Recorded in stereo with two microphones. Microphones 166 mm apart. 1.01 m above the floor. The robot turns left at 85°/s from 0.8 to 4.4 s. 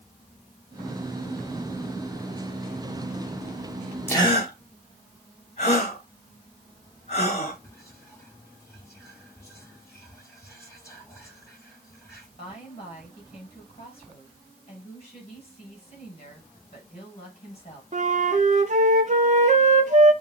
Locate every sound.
4.1 s a gasp: 15° left (ahead or behind), 3 m; by 7.5 s 40° left (ahead or behind), 3 m
7.6 s whispering: 15° left (ahead or behind), 4.5 m
12.4 s a woman speaking: 40° left (ahead or behind), 6 m
17.9 s a flute: 45° right (ahead or behind), 1.9 m